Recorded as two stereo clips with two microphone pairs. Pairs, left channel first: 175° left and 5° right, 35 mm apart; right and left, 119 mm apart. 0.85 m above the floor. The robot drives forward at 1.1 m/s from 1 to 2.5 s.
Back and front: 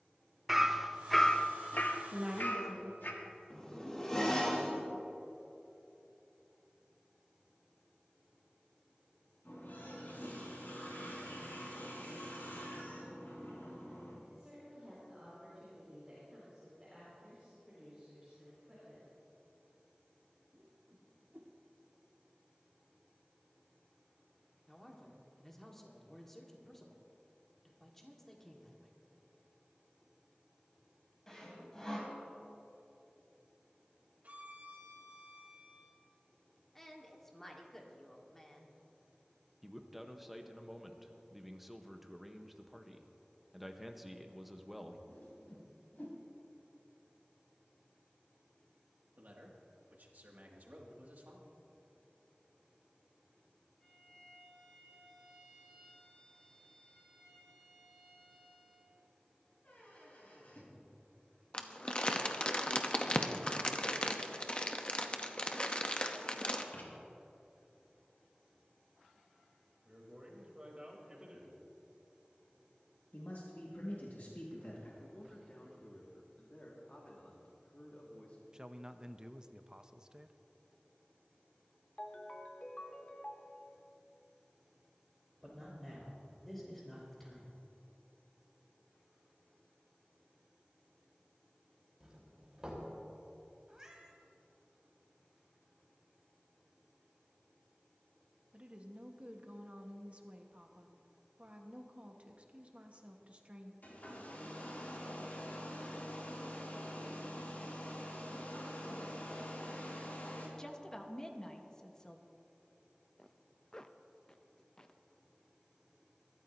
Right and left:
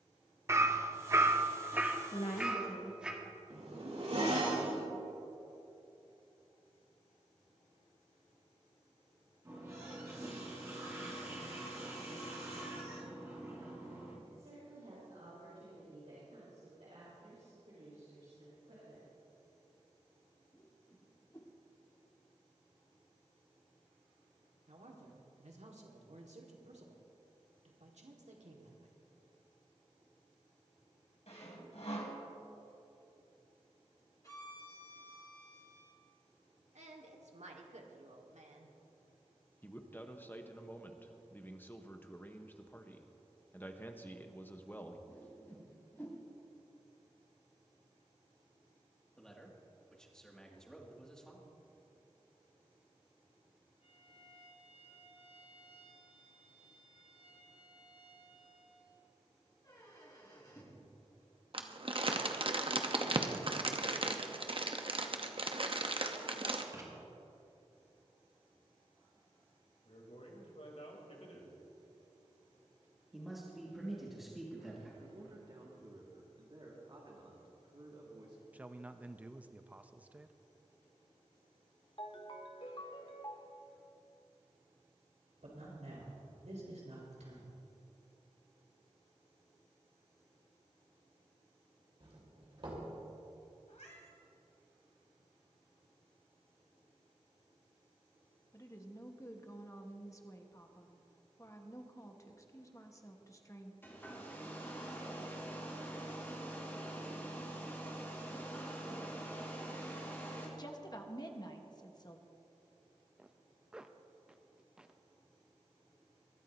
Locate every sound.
0.5 s hammering: 65° left, 0.7 m; by 3.1 s 170° left, 1.7 m
2.1 s a woman speaking: 60° right, 1.7 m; by 3.0 s 80° right, 1.6 m
3.5 s a zipper: 105° left, 2.5 m
9.4 s a running tap: 150° left, 5 m
14.2 s a woman speaking: 75° left, 5 m
20.5 s a whoosh: 30° right, 1.7 m
24.7 s a man speaking: 95° left, 1.8 m
31.3 s sawing: 115° right, 2.5 m
34.2 s a violin: 35° right, 2 m
36.8 s a woman speaking: 95° left, 1.6 m
39.6 s a man speaking: 75° right, 0.9 m
45.1 s a whoosh: 160° right, 2.5 m
49.2 s a man speaking: 10° right, 2.0 m
53.8 s a violin: 120° right, 5.5 m
59.6 s a squeak: 145° right, 5 m
61.5 s crumpling: 120° left, 0.9 m
66.7 s writing: 150° left, 2.5 m
69.8 s a man speaking: 70° right, 3.5 m
73.1 s a man speaking: 175° left, 1.7 m
75.0 s a man speaking: 130° left, 1.8 m
78.5 s a man speaking: 25° left, 0.5 m
82.0 s a ringtone: 130° right, 0.9 m
85.4 s a man speaking: 90° left, 5.5 m
92.0 s a doorbell: 60° left, 3 m
93.7 s a cat meowing: 80° right, 2 m
98.5 s a woman speaking: 40° right, 1.2 m
103.8 s a hair dryer: 160° right, 2.5 m
110.6 s a woman speaking: 125° right, 1.1 m
113.2 s a zipper: 160° left, 0.6 m